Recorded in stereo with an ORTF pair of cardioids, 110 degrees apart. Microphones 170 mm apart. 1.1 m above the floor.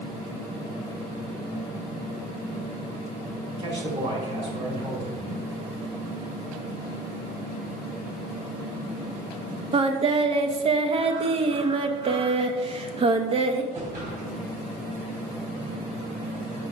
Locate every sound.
3.6 s a man speaking: 40° right, 3.5 m
9.7 s singing: 35° right, 0.8 m
13.7 s a whoosh: 45° right, 3 m